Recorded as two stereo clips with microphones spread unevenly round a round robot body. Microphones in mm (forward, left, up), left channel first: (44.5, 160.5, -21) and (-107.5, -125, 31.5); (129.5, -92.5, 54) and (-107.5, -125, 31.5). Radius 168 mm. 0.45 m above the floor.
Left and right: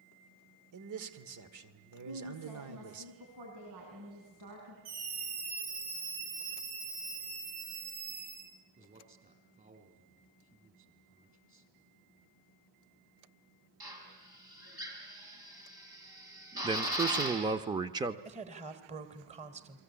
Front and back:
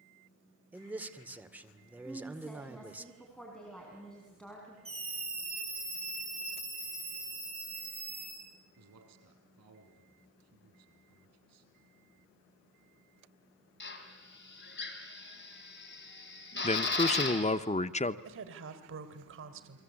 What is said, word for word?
In this conception, there is undeniably... before daylight when it is dark and... Then personal love for each other. It had half broken constantly.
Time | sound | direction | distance
0.7 | a man speaking | 95° right | 2.0 m
2.0 | a woman speaking | 80° right | 5.5 m
4.8 | a scream | 110° right | 6 m
8.8 | a man speaking | 175° left | 5.5 m
13.8 | a drill | 35° right | 4 m
16.6 | a man speaking | 35° right | 0.9 m
18.2 | a woman speaking | 170° left | 2 m